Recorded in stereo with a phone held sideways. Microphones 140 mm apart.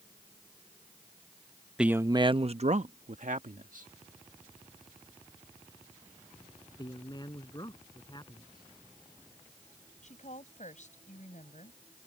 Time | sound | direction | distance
1.8 | a man speaking | 5° right (ahead or behind) | ?
6.8 | a man speaking | 30° left (ahead or behind) | ?
10.0 | a woman speaking | 60° left (ahead or behind) | ?